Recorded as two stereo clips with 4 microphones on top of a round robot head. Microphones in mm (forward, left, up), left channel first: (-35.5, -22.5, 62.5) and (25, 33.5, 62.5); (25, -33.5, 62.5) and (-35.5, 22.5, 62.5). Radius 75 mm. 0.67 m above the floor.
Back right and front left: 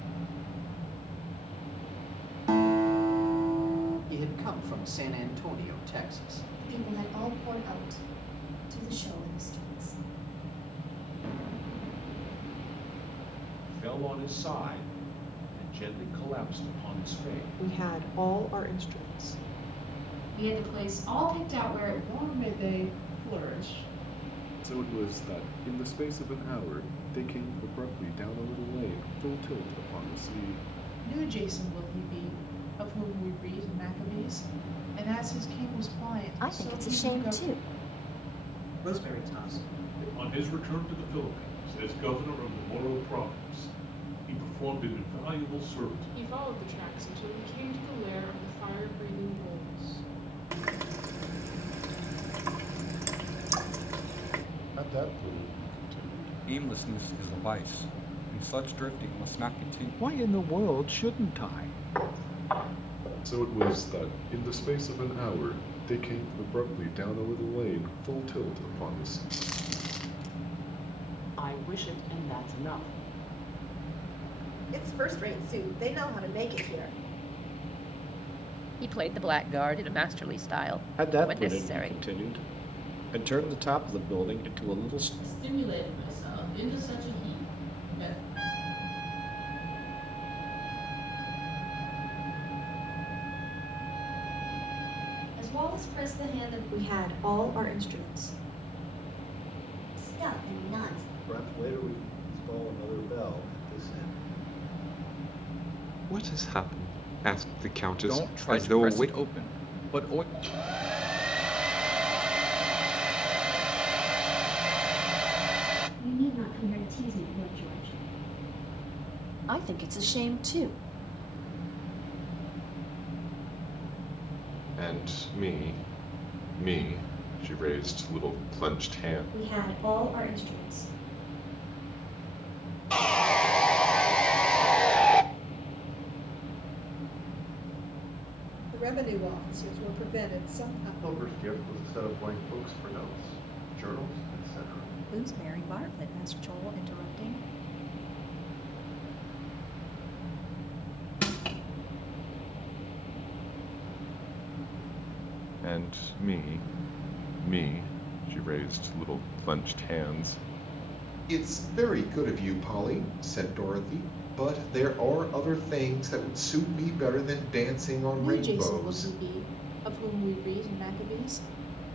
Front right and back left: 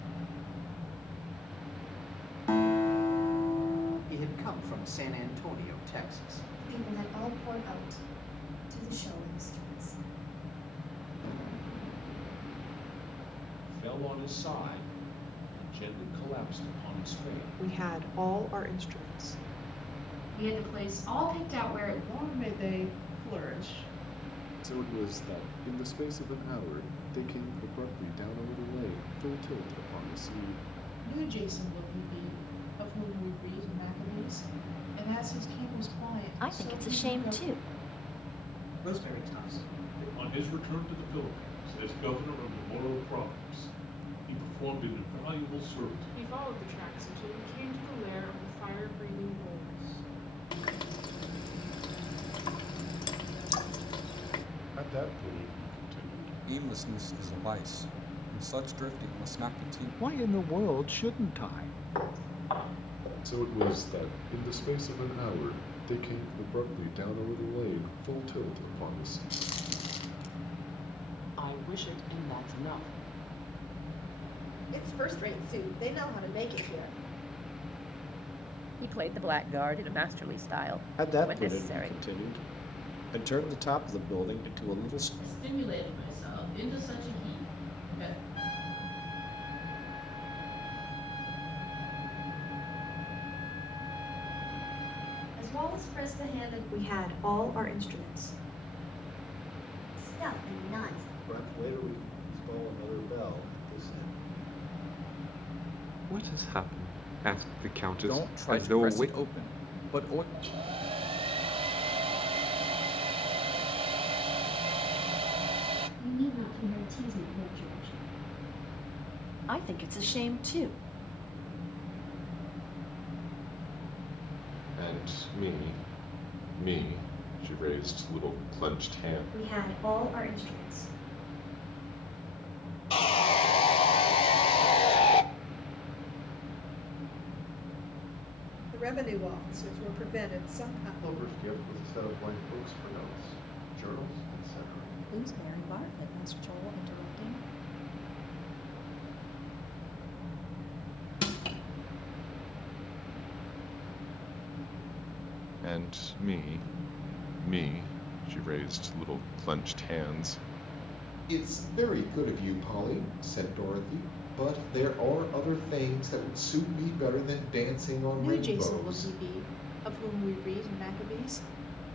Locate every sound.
2.5 s a guitar: 15° left, 1.9 m
4.1 s a man speaking: 10° left, 2.5 m
6.6 s a woman speaking: 20° left, 4.5 m
11.2 s an explosion: 25° right, 1.6 m
13.6 s a man speaking: 30° right, 4 m
17.6 s a woman speaking: 135° right, 1.8 m
20.3 s a woman speaking: 30° left, 7.5 m
22.1 s a woman speaking: 45° left, 6 m
24.6 s a man speaking: 75° right, 1.6 m
31.1 s a woman speaking: 40° right, 4.5 m
36.4 s a woman speaking: 110° right, 1.1 m
38.8 s a man speaking: 5° right, 10 m
40.1 s a man speaking: 25° right, 4.5 m
46.1 s a woman speaking: 25° left, 3.5 m
50.5 s a running tap: 15° right, 0.8 m
54.8 s a man speaking: 55° left, 1.6 m
56.5 s a man speaking: 160° left, 0.9 m
60.0 s a man speaking: 90° right, 0.6 m
62.0 s footsteps: 65° right, 8 m
63.2 s a man speaking: 60° right, 2.5 m
69.3 s a crack: 55° right, 0.9 m
71.4 s a woman speaking: 75° right, 2.5 m
74.7 s a woman speaking: 10° right, 3.5 m
76.6 s a finger snap: 55° right, 6.5 m
78.8 s a woman speaking: 115° left, 0.5 m
81.0 s a man speaking: 20° right, 1.3 m
85.2 s a woman speaking: 30° left, 8 m
88.3 s a trumpet: 35° right, 8.5 m
95.3 s a woman speaking: 25° left, 7.5 m
96.7 s a woman speaking: 25° left, 3 m
100.0 s a woman speaking: 30° left, 7 m
101.3 s a man speaking: 90° right, 3 m
106.1 s a man speaking: 155° left, 0.9 m
108.1 s a man speaking: 65° right, 0.9 m
110.3 s a hair dryer: 120° left, 0.6 m
116.0 s a woman speaking: 70° right, 6.5 m
119.5 s a woman speaking: 25° left, 1.5 m
124.8 s a man speaking: 55° right, 2.5 m
129.3 s a woman speaking: 25° left, 9 m
132.9 s sawing: 60° right, 0.6 m
138.7 s a woman speaking: 50° left, 3.5 m
141.0 s a man speaking: 30° right, 3.5 m
145.1 s a woman speaking: 40° right, 1.4 m
151.2 s crushing: 65° right, 2.5 m
155.6 s a man speaking: 145° right, 0.5 m
161.3 s a man speaking: 45° right, 3.5 m
168.2 s a woman speaking: 40° left, 1.6 m